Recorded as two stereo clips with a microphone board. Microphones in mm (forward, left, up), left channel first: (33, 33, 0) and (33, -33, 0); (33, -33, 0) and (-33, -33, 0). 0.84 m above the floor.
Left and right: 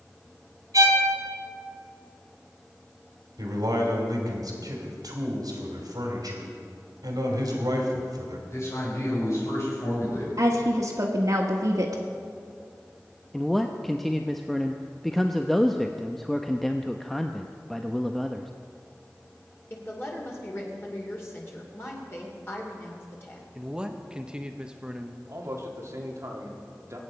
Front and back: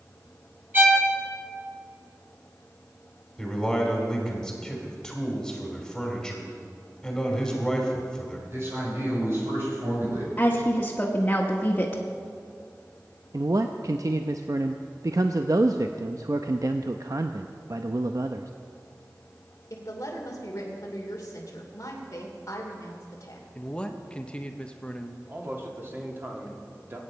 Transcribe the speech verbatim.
They relied on Lincoln's kit of tools for their furniture and on his rifle for their... This idea was first formulated... As he has spoken, now believe it. And what, continued Miss Vernon, becomes of those victims who are condemned to a convent by the will of others? If the letter must be written under your censure, my faith, I renounce the task. And what, continued Miss Vernon, almost at the same time,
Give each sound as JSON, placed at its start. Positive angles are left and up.
{"t": 0.7, "sound": "a violin", "azimuth_deg": -115, "distance_m": 3.0}
{"t": 3.4, "sound": "a man speaking", "azimuth_deg": -90, "distance_m": 2.5}
{"t": 8.5, "sound": "a man speaking", "azimuth_deg": 130, "distance_m": 7.0}
{"t": 10.4, "sound": "a woman speaking", "azimuth_deg": -70, "distance_m": 1.3}
{"t": 13.3, "sound": "a man speaking", "azimuth_deg": 175, "distance_m": 0.5}
{"t": 19.7, "sound": "a woman speaking", "azimuth_deg": 40, "distance_m": 2.0}
{"t": 23.6, "sound": "a man speaking", "azimuth_deg": -40, "distance_m": 0.9}
{"t": 25.3, "sound": "a man speaking", "azimuth_deg": -125, "distance_m": 2.5}